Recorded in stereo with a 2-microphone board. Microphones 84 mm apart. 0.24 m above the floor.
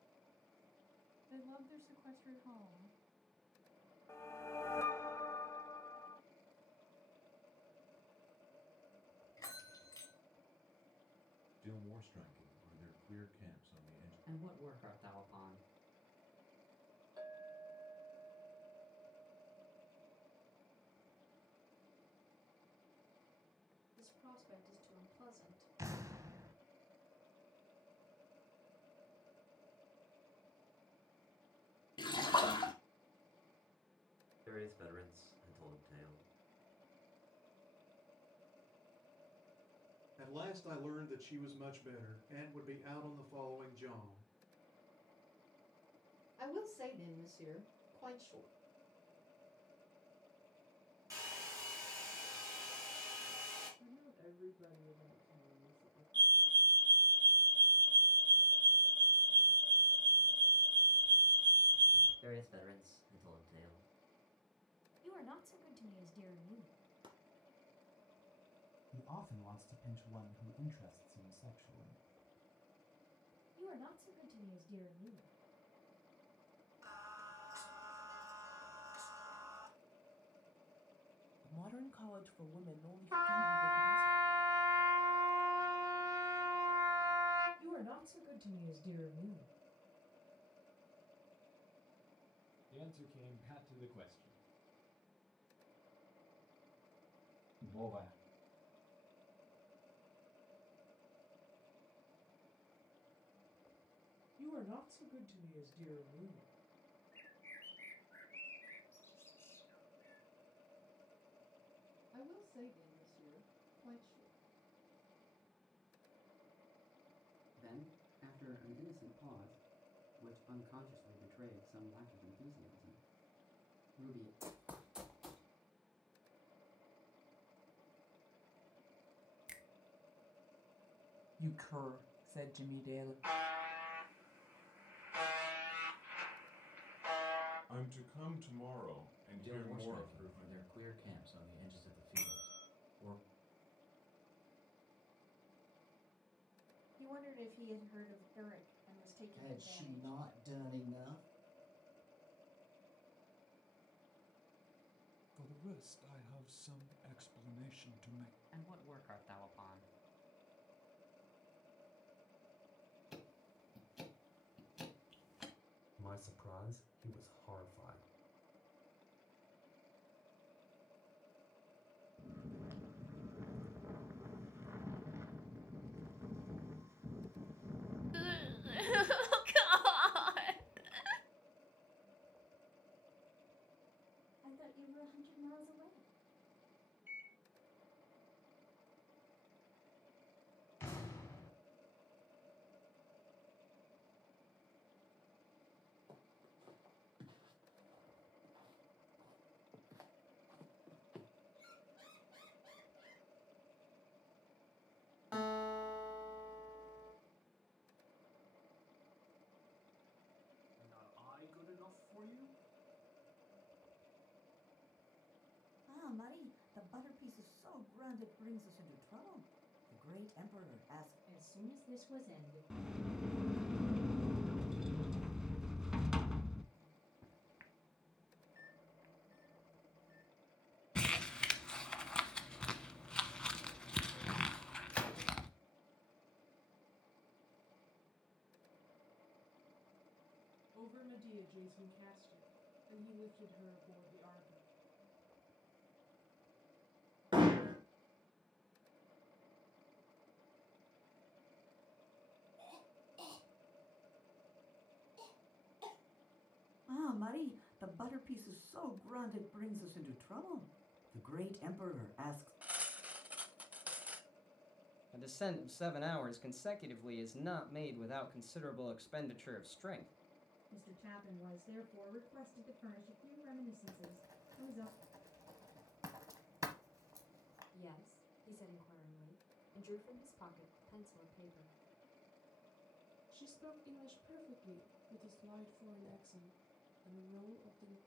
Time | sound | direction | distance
1.3 | a woman speaking | 30° right (ahead or behind) | 1.4 m
4.1 | a whoosh | 30° left (ahead or behind) | 0.7 m
9.4 | a bell | 40° left (ahead or behind) | 2 m
11.6 | a man speaking | 35° right (ahead or behind) | 5 m
14.3 | a man speaking | 60° right (ahead or behind) | 4 m
17.2 | a clink | 45° right (ahead or behind) | 4.5 m
24.0 | a woman speaking | 45° right (ahead or behind) | 5 m
25.8 | an explosion | 40° right (ahead or behind) | 0.7 m
32.0 | a splash | 60° left (ahead or behind) | 1.1 m
34.5 | a man speaking | 25° right (ahead or behind) | 2.5 m
40.2 | a man speaking | 40° right (ahead or behind) | 5.5 m
46.4 | a woman speaking | 40° right (ahead or behind) | 4.5 m
51.1 | a hair dryer | 45° right (ahead or behind) | 4 m
53.8 | a woman speaking | 25° right (ahead or behind) | 5 m
56.1 | a fire alarm | 55° right (ahead or behind) | 4.5 m
62.2 | a man speaking | 60° right (ahead or behind) | 3 m
65.0 | a woman speaking | 5° left (ahead or behind) | 1.8 m
67.0 | chopping | 70° right (ahead or behind) | 1.6 m
68.9 | a man speaking | 30° left (ahead or behind) | 1.8 m
73.6 | a woman speaking | 70° right (ahead or behind) | 5 m
76.8 | singing | 35° right (ahead or behind) | 1.5 m
81.4 | a woman speaking | 20° left (ahead or behind) | 0.9 m
83.1 | a trumpet | 45° right (ahead or behind) | 1.4 m
87.6 | a woman speaking | 70° right (ahead or behind) | 4.5 m
92.7 | a man speaking | 5° right (ahead or behind) | 1.6 m
97.6 | a man speaking | 20° right (ahead or behind) | 4 m
104.4 | a woman speaking | 35° right (ahead or behind) | 5.5 m
107.1 | a bird | 30° left (ahead or behind) | 0.9 m
112.1 | a woman speaking | 60° right (ahead or behind) | 6.5 m
117.6 | a man speaking | 40° right (ahead or behind) | 3 m
124.4 | running footsteps | 35° right (ahead or behind) | 1.0 m
129.5 | a finger snap | 10° right (ahead or behind) | 0.8 m
131.4 | a woman speaking | 40° right (ahead or behind) | 1.3 m
133.2 | a buzzer | 25° right (ahead or behind) | 5.5 m
137.7 | a man speaking | 30° right (ahead or behind) | 4 m
139.4 | a man speaking | 70° right (ahead or behind) | 4.5 m
142.2 | a bell | 30° right (ahead or behind) | 0.7 m
147.0 | a woman speaking | 30° right (ahead or behind) | 2.0 m
149.4 | a man speaking | 55° right (ahead or behind) | 2.5 m
155.4 | a man speaking | 5° right (ahead or behind) | 1.1 m
158.5 | a man speaking | 15° left (ahead or behind) | 1.4 m
163.1 | ticking | 5° right (ahead or behind) | 1.8 m
166.0 | a man speaking | 20° left (ahead or behind) | 1.5 m
172.2 | snoring | 30° right (ahead or behind) | 0.9 m
178.1 | crying | 15° right (ahead or behind) | 0.6 m
184.4 | a woman speaking | 50° right (ahead or behind) | 5.5 m
187.1 | a microwave | 25° right (ahead or behind) | 1.1 m
190.8 | an explosion | 30° left (ahead or behind) | 2.5 m
196.1 | footsteps | 70° right (ahead or behind) | 3 m
201.5 | a squeak | 55° right (ahead or behind) | 6 m
205.3 | a guitar | 15° right (ahead or behind) | 2.5 m
210.8 | a man speaking | 35° right (ahead or behind) | 2 m
215.9 | a woman speaking | 40° right (ahead or behind) | 1.9 m
221.3 | a woman speaking | 50° right (ahead or behind) | 4 m
222.7 | a sliding door | 5° right (ahead or behind) | 0.7 m
226.7 | a microwave | 35° right (ahead or behind) | 1.0 m
230.9 | crumpling | 10° left (ahead or behind) | 0.7 m
234.9 | a gunshot | 15° left (ahead or behind) | 0.8 m
240.7 | a woman speaking | 70° right (ahead or behind) | 4.5 m
247.3 | hammering | 70° right (ahead or behind) | 2 m
252.6 | a cough | 65° right (ahead or behind) | 3.5 m
256.9 | a woman speaking | 25° right (ahead or behind) | 1.8 m
262.6 | cutlery clinking | 15° right (ahead or behind) | 0.5 m
265.1 | a man speaking | 5° left (ahead or behind) | 0.9 m
270.7 | a woman speaking | 20° right (ahead or behind) | 4.5 m
273.9 | writing | 40° right (ahead or behind) | 1.1 m
277.7 | a woman speaking | 30° left (ahead or behind) | 1.3 m
283.3 | a woman speaking | 55° right (ahead or behind) | 5 m